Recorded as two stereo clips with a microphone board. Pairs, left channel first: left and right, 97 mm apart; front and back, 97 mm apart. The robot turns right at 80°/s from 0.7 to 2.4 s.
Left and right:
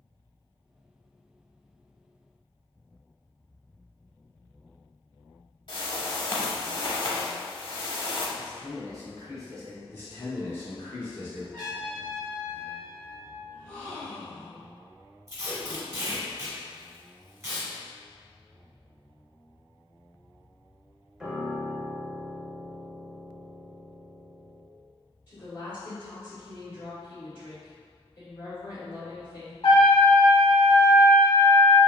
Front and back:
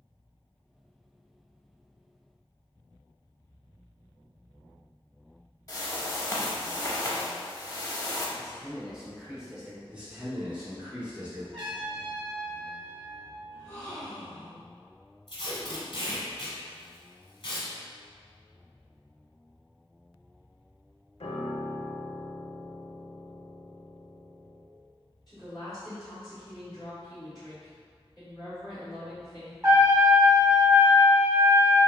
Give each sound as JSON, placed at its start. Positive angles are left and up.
{"t": 5.7, "sound": "a whoosh", "azimuth_deg": 55, "distance_m": 0.7}
{"t": 8.4, "sound": "a man speaking", "azimuth_deg": -105, "distance_m": 0.9}
{"t": 9.9, "sound": "a man speaking", "azimuth_deg": 115, "distance_m": 1.0}
{"t": 11.5, "sound": "a trumpet", "azimuth_deg": -105, "distance_m": 1.1}
{"t": 13.5, "sound": "a gasp", "azimuth_deg": 35, "distance_m": 1.1}
{"t": 15.3, "sound": "tape being pulled", "azimuth_deg": -25, "distance_m": 1.1}
{"t": 21.2, "sound": "a piano", "azimuth_deg": -5, "distance_m": 0.5}
{"t": 25.3, "sound": "a woman speaking", "azimuth_deg": 95, "distance_m": 1.1}
{"t": 29.6, "sound": "a trumpet", "azimuth_deg": 120, "distance_m": 0.7}